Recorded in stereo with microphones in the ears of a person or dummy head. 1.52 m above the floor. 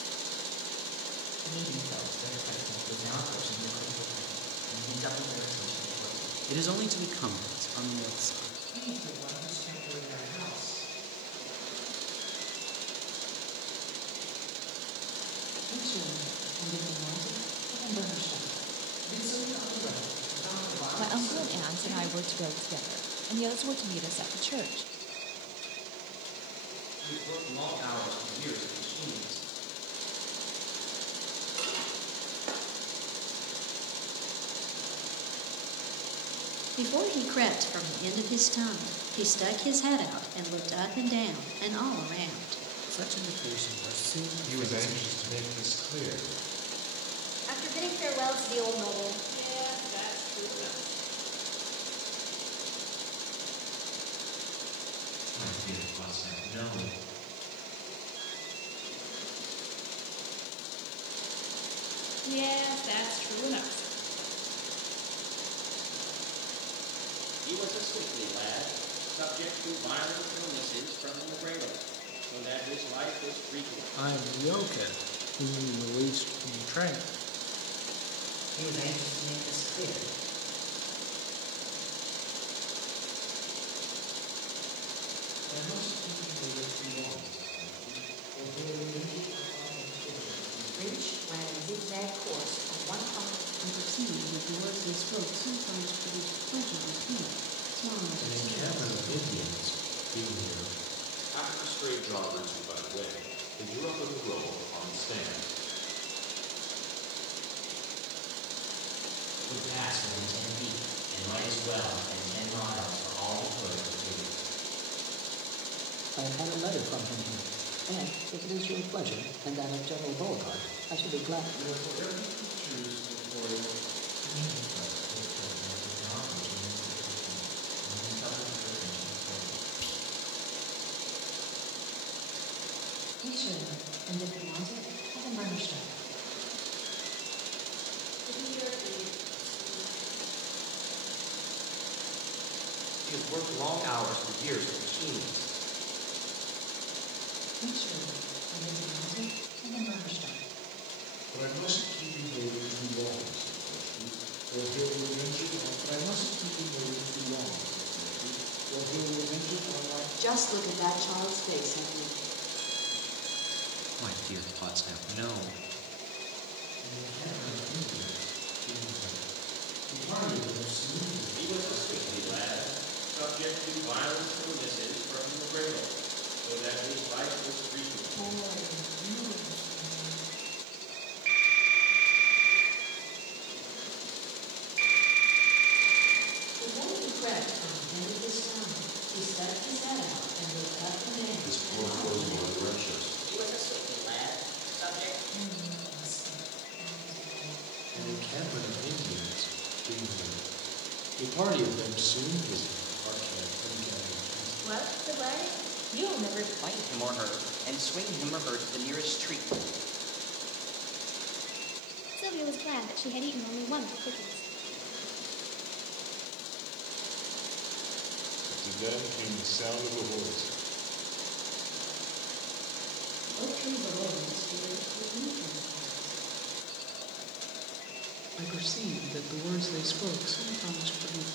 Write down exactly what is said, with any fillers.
It is only to be comforted on the outside. My uncle and aunt and I were to go together, and the others were to meet us at the church. We've worked long hours for years with machines. Before he crept from the end of his tunnel, he stuck his head out and looked up and down and all around. Such indications are soon. He was anxious to make this clear. After bidding farewell to the old noble. Yeah, that's true enough. My dear Foster, no. Yes, that's true enough. He was a sickly lad, subject to violent illnesses from the cradle, so that his life was frequent. I am Yoka, whom you released from the train. He was anxious to make this clear. There must be a few walls. Bridge ran a zigzag course on one arm and proceeding with the words they spoke sometimes produced pleasant repeat, smiles and tears. An encampment of Indians being here. After stray joggers who got away, they drew up a row on the stand. We passed within ten feet, and might as well and ten miles for all the foot of the figure. I have had a letter from him here, and if it is your pleasure, and that of General Beauregard, I should be glad. Therefore, everything you choose before you. Ich and if you want it, have a burner strap. He has worked long hours for years with machines. Ich and if you want it, have a burner strap. But I mustn't keep you waiting too long, or he will avenge it on. But I mustn't keep you waiting too long, or he will avenge it on my. Just look at that child's face, Henry. My dear Potsdam, no. The party was smooth. He was a sickly lad, subject to violent illnesses from the cradle, so that his life was frequent. Before he crept from the end of his tunnel, he stuck his head out and looked up and down. This poor was more righteous. He was a sickly lad, subject. An encampment of Indians being here. A party of them soon visit our camp and gather. What, delay? You'll never fight him or her, and swing him or her to the nearest tree. Sylvia was glad that she had eaten only one of the cookies. To them came the sound of a voice. What trees of orange with nutrients? I perceived that the words they spoke sometimes produced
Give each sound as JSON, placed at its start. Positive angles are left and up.
{"t": 1.4, "sound": "a man speaking", "side_deg": 40, "distance_m": 2.0}
{"t": 6.5, "sound": "a man speaking", "side_deg": -70, "distance_m": 0.9}
{"t": 8.7, "sound": "a man speaking", "side_deg": 55, "distance_m": 4.0}
{"t": 15.7, "sound": "a woman speaking", "side_deg": 25, "distance_m": 1.7}
{"t": 19.0, "sound": "a man speaking", "side_deg": 65, "distance_m": 6.0}
{"t": 21.0, "sound": "a woman speaking", "side_deg": -30, "distance_m": 0.5}
{"t": 27.0, "sound": "a man speaking", "side_deg": 70, "distance_m": 3.0}
{"t": 31.6, "sound": "dishes clattering", "side_deg": -45, "distance_m": 1.7}
{"t": 36.8, "sound": "a woman speaking", "side_deg": -70, "distance_m": 0.9}
{"t": 42.9, "sound": "a man speaking", "side_deg": -60, "distance_m": 1.1}
{"t": 44.5, "sound": "a man speaking", "side_deg": -35, "distance_m": 1.6}
{"t": 47.5, "sound": "a woman speaking", "side_deg": 10, "distance_m": 1.6}
{"t": 49.3, "sound": "a woman speaking", "side_deg": 45, "distance_m": 1.8}
{"t": 55.4, "sound": "a man speaking", "side_deg": 90, "distance_m": 6.5}
{"t": 62.2, "sound": "a woman speaking", "side_deg": 45, "distance_m": 1.1}
{"t": 67.5, "sound": "a man speaking", "side_deg": -55, "distance_m": 1.1}
{"t": 74.0, "sound": "a man speaking", "side_deg": 70, "distance_m": 0.6}
{"t": 78.6, "sound": "a man speaking", "side_deg": 55, "distance_m": 2.5}
{"t": 85.5, "sound": "a man speaking", "side_deg": 75, "distance_m": 4.5}
{"t": 90.8, "sound": "a woman speaking", "side_deg": -5, "distance_m": 2.5}
{"t": 93.6, "sound": "a woman speaking", "side_deg": -70, "distance_m": 1.0}
{"t": 98.2, "sound": "a man speaking", "side_deg": 60, "distance_m": 1.8}
{"t": 101.3, "sound": "a man speaking", "side_deg": 35, "distance_m": 1.7}
{"t": 109.4, "sound": "a man speaking", "side_deg": 40, "distance_m": 3.5}
{"t": 116.2, "sound": "a man speaking", "side_deg": -25, "distance_m": 1.2}
{"t": 121.5, "sound": "a man speaking", "side_deg": 50, "distance_m": 3.5}
{"t": 124.2, "sound": "a man speaking", "side_deg": -40, "distance_m": 4.0}
{"t": 129.8, "sound": "whispering", "side_deg": 60, "distance_m": 0.6}
{"t": 133.2, "sound": "a woman speaking", "side_deg": 0, "distance_m": 3.0}
{"t": 138.3, "sound": "a woman speaking", "side_deg": 40, "distance_m": 4.0}
{"t": 143.1, "sound": "a man speaking", "side_deg": 15, "distance_m": 1.9}
{"t": 147.6, "sound": "a woman speaking", "side_deg": 30, "distance_m": 2.5}
{"t": 151.3, "sound": "a man speaking", "side_deg": 65, "distance_m": 2.5}
{"t": 155.8, "sound": "a man speaking", "side_deg": -55, "distance_m": 1.5}
{"t": 160.2, "sound": "a woman speaking", "side_deg": 65, "distance_m": 1.3}
{"t": 162.6, "sound": "an alarm clock", "side_deg": -80, "distance_m": 6.0}
{"t": 164.0, "sound": "a man speaking", "side_deg": -85, "distance_m": 1.2}
{"t": 166.8, "sound": "a man speaking", "side_deg": 75, "distance_m": 6.0}
{"t": 171.3, "sound": "a man speaking", "side_deg": -60, "distance_m": 6.5}
{"t": 178.2, "sound": "a woman speaking", "side_deg": 30, "distance_m": 2.0}
{"t": 181.2, "sound": "a phone ringing", "side_deg": -65, "distance_m": 4.0}
{"t": 186.6, "sound": "a woman speaking", "side_deg": 30, "distance_m": 4.5}
{"t": 191.4, "sound": "a man speaking", "side_deg": 65, "distance_m": 4.0}
{"t": 193.2, "sound": "a man speaking", "side_deg": -85, "distance_m": 3.0}
{"t": 195.3, "sound": "a woman speaking", "side_deg": 55, "distance_m": 6.0}
{"t": 197.9, "sound": "a man speaking", "side_deg": -45, "distance_m": 1.5}
{"t": 204.6, "sound": "a woman speaking", "side_deg": -10, "distance_m": 1.7}
{"t": 206.6, "sound": "a man speaking", "side_deg": 0, "distance_m": 1.1}
{"t": 209.5, "sound": "knocking", "side_deg": -30, "distance_m": 0.8}
{"t": 212.2, "sound": "a woman speaking", "side_deg": 40, "distance_m": 0.7}
{"t": 218.5, "sound": "a man speaking", "side_deg": -20, "distance_m": 1.5}
{"t": 223.3, "sound": "a woman speaking", "side_deg": -40, "distance_m": 4.5}
{"t": 228.4, "sound": "a woman speaking", "side_deg": 0, "distance_m": 1.2}